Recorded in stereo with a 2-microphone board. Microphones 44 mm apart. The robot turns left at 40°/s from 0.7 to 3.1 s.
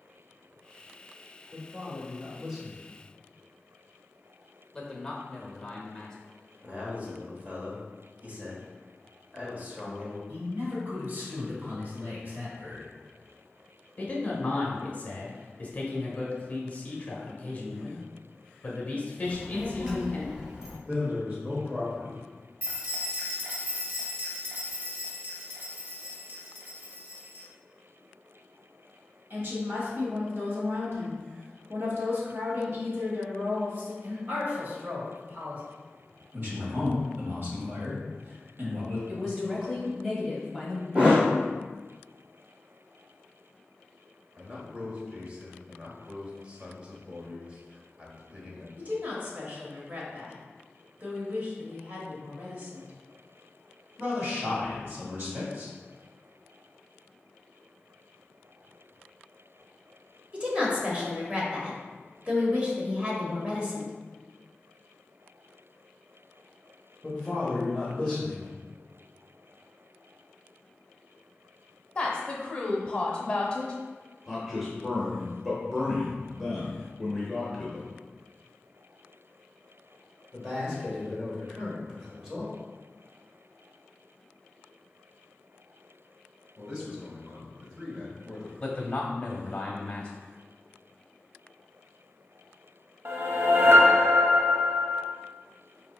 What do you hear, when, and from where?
1.5 s a man speaking: 20° right (ahead or behind), 1.1 m; by 2.9 s 5° right (ahead or behind), 1.1 m
4.7 s a man speaking: 15° left (ahead or behind), 0.8 m
6.6 s a man speaking: 35° right (ahead or behind), 1.1 m
10.3 s a man speaking: 45° right (ahead or behind), 1.7 m
14.0 s a man speaking: 35° left (ahead or behind), 1.0 m
19.2 s a child speaking: 10° right (ahead or behind), 1.2 m
20.9 s a man speaking: 40° right (ahead or behind), 1.0 m
22.6 s keys jangling: 50° right (ahead or behind), 1.5 m
29.3 s a woman speaking: 55° right (ahead or behind), 1.7 m
34.0 s a man speaking: 45° right (ahead or behind), 1.5 m
36.3 s a man speaking: 50° right (ahead or behind), 1.5 m
39.1 s a woman speaking: 10° right (ahead or behind), 1.5 m
41.0 s a thud: 25° right (ahead or behind), 1.4 m
44.4 s a man speaking: 25° right (ahead or behind), 1.0 m
48.8 s a woman speaking: 45° right (ahead or behind), 1.1 m
54.0 s a man speaking: 50° right (ahead or behind), 1.8 m
60.3 s a woman speaking: 25° right (ahead or behind), 1.0 m
67.0 s a man speaking: 5° right (ahead or behind), 1.5 m
72.0 s a woman speaking: 20° left (ahead or behind), 1.0 m
74.3 s a man speaking: 5° right (ahead or behind), 0.9 m
80.3 s a man speaking: 10° right (ahead or behind), 1.6 m
86.6 s a man speaking: 15° right (ahead or behind), 1.7 m
88.6 s a man speaking: 20° left (ahead or behind), 1.0 m
93.0 s a whoosh: 65° right (ahead or behind), 0.6 m